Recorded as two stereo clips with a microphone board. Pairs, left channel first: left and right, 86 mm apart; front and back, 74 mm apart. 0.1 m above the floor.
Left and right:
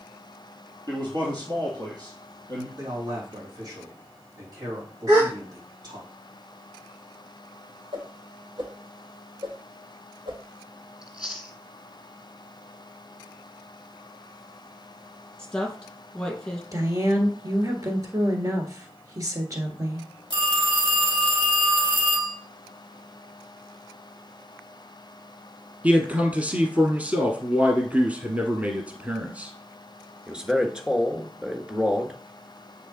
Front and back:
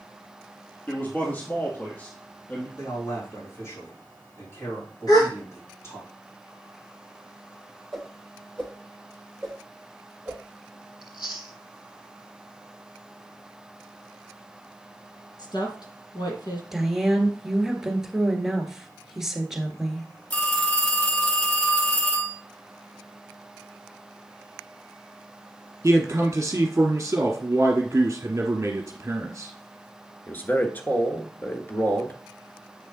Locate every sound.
0.9 s a man speaking: 60° right, 2.5 m
2.8 s a man speaking: 55° right, 4.5 m
5.1 s a gasp: 35° right, 5 m
7.9 s a whoosh: 90° right, 3 m
11.0 s chewing: 10° right, 1.1 m
15.4 s a woman speaking: 5° left, 2.5 m
16.7 s a woman speaking: 100° right, 1.6 m
20.3 s a phone ringing: 70° right, 2.5 m
25.8 s a man speaking: 150° right, 1.3 m
30.3 s a man speaking: 20° right, 1.1 m